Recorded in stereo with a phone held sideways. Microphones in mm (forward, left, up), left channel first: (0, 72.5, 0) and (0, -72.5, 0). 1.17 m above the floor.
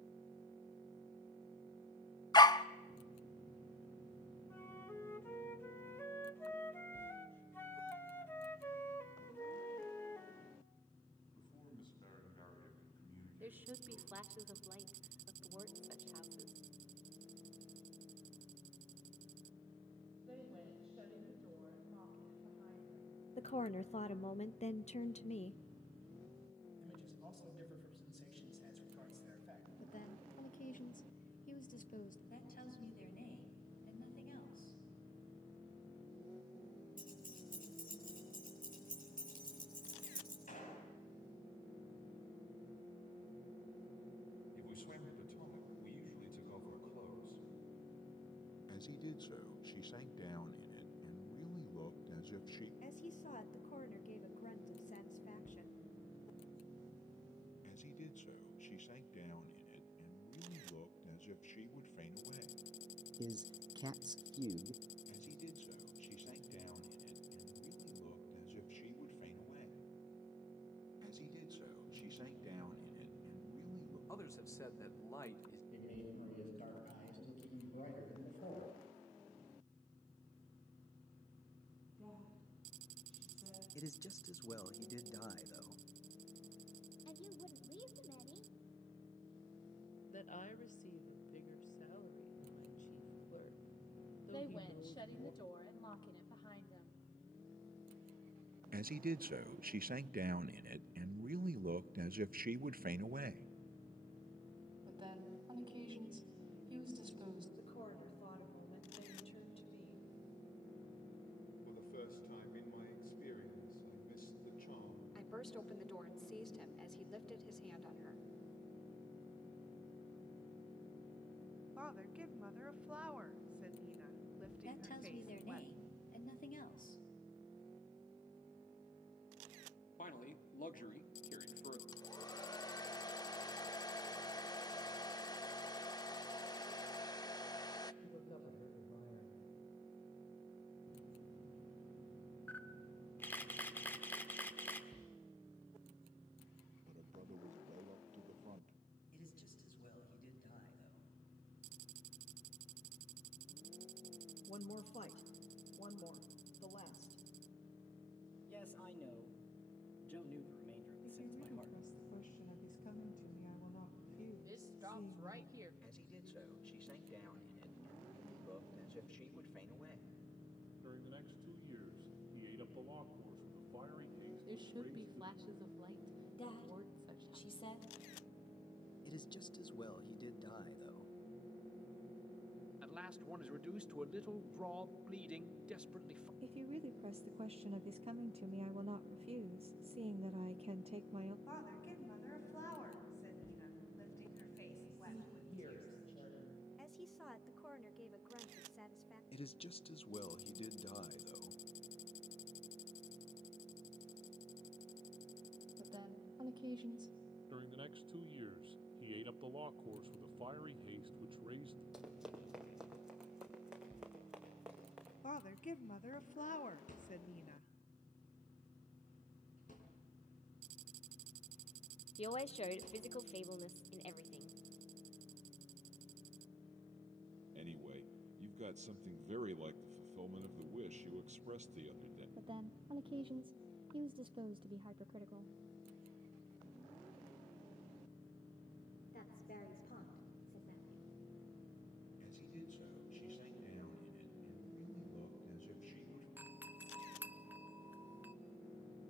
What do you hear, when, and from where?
2.3 s a dog barking: 30° left (ahead or behind), 0.7 m
4.5 s a flute: 15° left (ahead or behind), 1.5 m
11.3 s a man speaking: 35° left (ahead or behind), 8.5 m
13.4 s a woman speaking: 10° right (ahead or behind), 2.5 m
20.3 s a woman speaking: 5° right (ahead or behind), 6.5 m
23.4 s a woman speaking: 50° left (ahead or behind), 0.6 m
26.8 s a man speaking: centre (ahead or behind), 9 m
29.8 s a woman speaking: 65° left (ahead or behind), 1.2 m
32.3 s a woman speaking: 80° left, 7.5 m
37.0 s keys jangling: 70° left (ahead or behind), 6.5 m
40.5 s a gunshot: 60° left (ahead or behind), 9 m
44.5 s a man speaking: 85° left, 6.5 m
48.7 s a man speaking: 30° left (ahead or behind), 0.8 m
52.8 s a woman speaking: 60° left (ahead or behind), 1.1 m
57.6 s a man speaking: 55° left (ahead or behind), 1.2 m
63.2 s a man speaking: 30° right (ahead or behind), 0.5 m
65.1 s a man speaking: 55° left (ahead or behind), 2.5 m
71.0 s a man speaking: 30° right (ahead or behind), 2.5 m
74.1 s a man speaking: 20° left (ahead or behind), 1.6 m
75.7 s a man speaking: 60° left (ahead or behind), 7 m
82.0 s a woman speaking: centre (ahead or behind), 10 m
83.8 s a man speaking: 20° left (ahead or behind), 0.6 m
87.0 s a woman speaking: 35° left (ahead or behind), 2 m
90.1 s a woman speaking: 60° left (ahead or behind), 1.0 m
94.3 s a woman speaking: 30° left (ahead or behind), 2.5 m
98.7 s a man speaking: 85° right, 0.6 m
104.9 s a woman speaking: 30° right (ahead or behind), 4.5 m
107.6 s a woman speaking: 45° left (ahead or behind), 6 m
111.7 s a man speaking: 80° left, 3.5 m
115.2 s a woman speaking: centre (ahead or behind), 4 m
121.8 s a woman speaking: 10° right (ahead or behind), 1.0 m
124.7 s a woman speaking: 70° left (ahead or behind), 2 m
130.0 s a man speaking: 65° left (ahead or behind), 2 m
131.9 s a hair dryer: 30° left (ahead or behind), 0.8 m
138.0 s a man speaking: 35° left (ahead or behind), 5 m
142.5 s a camera shutter: 15° left (ahead or behind), 1.8 m
146.9 s a man speaking: 55° right (ahead or behind), 1.1 m
149.1 s a man speaking: 80° left, 7 m
154.5 s a woman speaking: 45° left (ahead or behind), 1.3 m
158.5 s a man speaking: 10° left (ahead or behind), 3 m
161.0 s a woman speaking: 60° left (ahead or behind), 1.4 m
164.4 s a woman speaking: 25° right (ahead or behind), 1.9 m
165.8 s a man speaking: 5° left (ahead or behind), 5 m
170.8 s a man speaking: 30° right (ahead or behind), 2 m
174.5 s a woman speaking: 30° right (ahead or behind), 1.4 m
176.4 s a woman speaking: 35° left (ahead or behind), 2.5 m
179.1 s a man speaking: 30° left (ahead or behind), 0.8 m
182.8 s a man speaking: 5° right (ahead or behind), 1.0 m
186.4 s a woman speaking: 45° right (ahead or behind), 0.5 m
191.5 s a woman speaking: 20° left (ahead or behind), 7.5 m
194.9 s a woman speaking: 40° left (ahead or behind), 6 m
196.8 s a woman speaking: centre (ahead or behind), 1.5 m
199.3 s a man speaking: 40° left (ahead or behind), 0.8 m
205.8 s a woman speaking: 30° right (ahead or behind), 2 m
207.5 s a man speaking: 35° right (ahead or behind), 0.7 m
211.9 s running footsteps: 5° right (ahead or behind), 3 m
215.2 s a woman speaking: 60° left (ahead or behind), 0.7 m
216.9 s a thud: 60° left (ahead or behind), 4.5 m
222.2 s a woman speaking: 45° left (ahead or behind), 0.6 m
227.6 s a man speaking: 50° right (ahead or behind), 0.7 m
232.4 s a woman speaking: 35° right (ahead or behind), 0.6 m
239.1 s a woman speaking: 90° left, 3 m
242.2 s a man speaking: 60° left (ahead or behind), 7 m
246.4 s a doorbell: 15° right (ahead or behind), 1.0 m